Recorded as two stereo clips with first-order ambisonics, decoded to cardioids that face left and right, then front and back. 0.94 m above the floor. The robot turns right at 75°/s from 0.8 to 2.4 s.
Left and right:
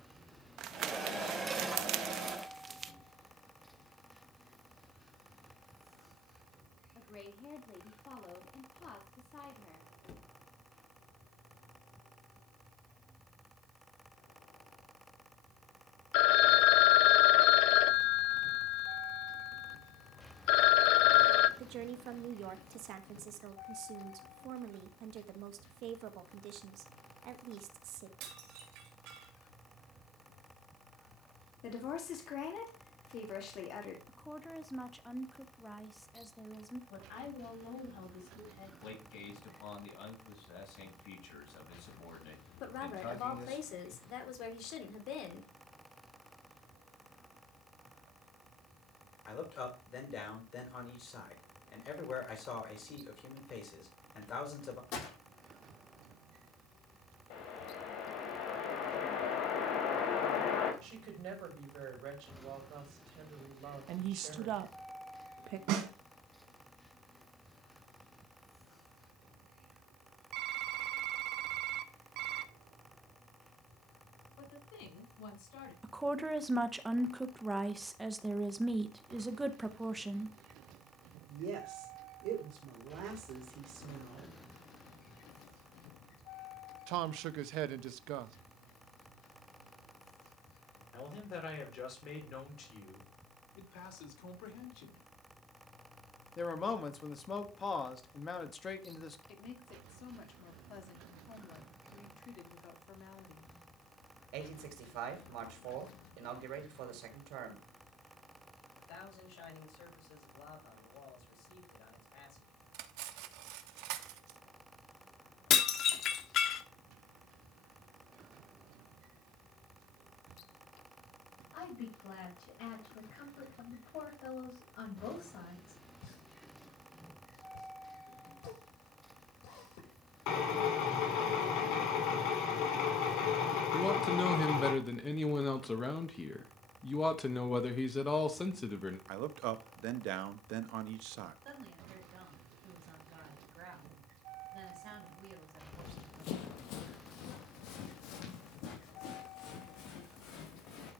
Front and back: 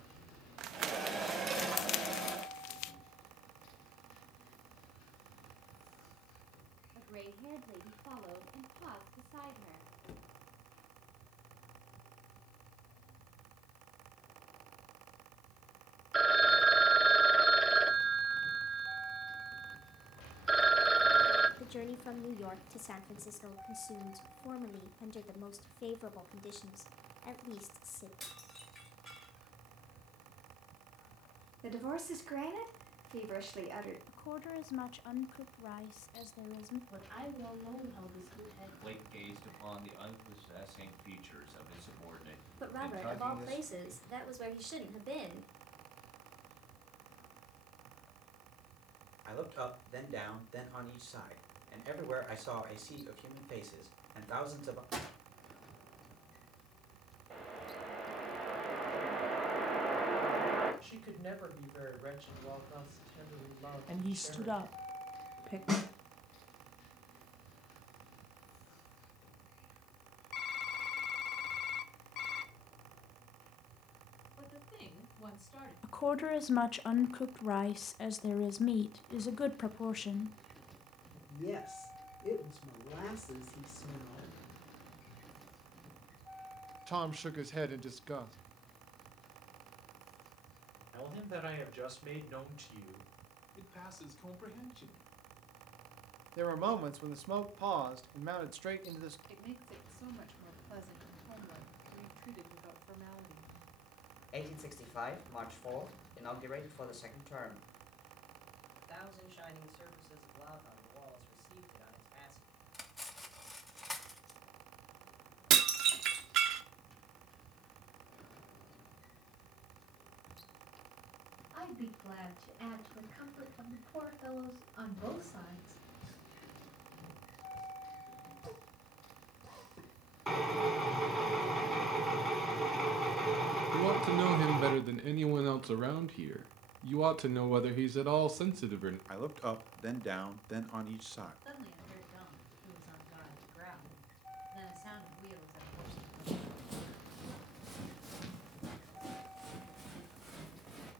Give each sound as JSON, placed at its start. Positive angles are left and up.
{"t": 0.6, "sound": "crumpling", "azimuth_deg": -140, "distance_m": 0.6}
{"t": 7.0, "sound": "a woman speaking", "azimuth_deg": 155, "distance_m": 1.5}
{"t": 10.0, "sound": "a cupboard door", "azimuth_deg": 40, "distance_m": 0.7}
{"t": 16.1, "sound": "a phone ringing", "azimuth_deg": 100, "distance_m": 0.5}
{"t": 21.6, "sound": "a woman speaking", "azimuth_deg": -65, "distance_m": 1.2}
{"t": 28.2, "sound": "dishes clattering", "azimuth_deg": -95, "distance_m": 3.0}
{"t": 31.6, "sound": "a woman speaking", "azimuth_deg": 135, "distance_m": 2.0}
{"t": 34.1, "sound": "a woman speaking", "azimuth_deg": 0, "distance_m": 0.8}
{"t": 36.9, "sound": "a woman speaking", "azimuth_deg": 115, "distance_m": 7.0}
{"t": 38.8, "sound": "a man speaking", "azimuth_deg": 120, "distance_m": 5.0}
{"t": 42.6, "sound": "a woman speaking", "azimuth_deg": 125, "distance_m": 2.0}
{"t": 49.2, "sound": "a man speaking", "azimuth_deg": 145, "distance_m": 4.0}
{"t": 54.9, "sound": "a gunshot", "azimuth_deg": 125, "distance_m": 5.5}
{"t": 57.3, "sound": "a whoosh", "azimuth_deg": 120, "distance_m": 3.5}
{"t": 60.8, "sound": "a woman speaking", "azimuth_deg": -125, "distance_m": 4.0}
{"t": 63.9, "sound": "a woman speaking", "azimuth_deg": -100, "distance_m": 0.9}
{"t": 65.7, "sound": "a snare drum", "azimuth_deg": -105, "distance_m": 1.9}
{"t": 70.3, "sound": "typing on a keyboard", "azimuth_deg": -55, "distance_m": 0.8}
{"t": 74.4, "sound": "a woman speaking", "azimuth_deg": 90, "distance_m": 5.0}
{"t": 75.8, "sound": "a woman speaking", "azimuth_deg": -20, "distance_m": 0.7}
{"t": 81.3, "sound": "a woman speaking", "azimuth_deg": -70, "distance_m": 2.5}
{"t": 86.9, "sound": "a man speaking", "azimuth_deg": -110, "distance_m": 0.6}
{"t": 90.9, "sound": "a man speaking", "azimuth_deg": 140, "distance_m": 3.5}
{"t": 93.5, "sound": "a man speaking", "azimuth_deg": 85, "distance_m": 2.0}
{"t": 96.4, "sound": "a man speaking", "azimuth_deg": 160, "distance_m": 1.2}
{"t": 99.3, "sound": "a woman speaking", "azimuth_deg": 135, "distance_m": 2.0}
{"t": 104.3, "sound": "a man speaking", "azimuth_deg": -70, "distance_m": 3.0}
{"t": 108.8, "sound": "a man speaking", "azimuth_deg": 115, "distance_m": 5.0}
{"t": 112.7, "sound": "cutlery clinking", "azimuth_deg": -90, "distance_m": 1.1}
{"t": 115.5, "sound": "dishes clattering", "azimuth_deg": 140, "distance_m": 1.0}
{"t": 121.5, "sound": "a woman speaking", "azimuth_deg": 120, "distance_m": 5.5}
{"t": 126.0, "sound": "a pop", "azimuth_deg": 105, "distance_m": 8.0}
{"t": 130.3, "sound": "a drill", "azimuth_deg": 100, "distance_m": 3.0}
{"t": 133.7, "sound": "a man speaking", "azimuth_deg": 165, "distance_m": 1.0}
{"t": 139.1, "sound": "a man speaking", "azimuth_deg": -105, "distance_m": 0.8}
{"t": 141.4, "sound": "a woman speaking", "azimuth_deg": -125, "distance_m": 4.5}
{"t": 145.7, "sound": "running footsteps", "azimuth_deg": 105, "distance_m": 1.6}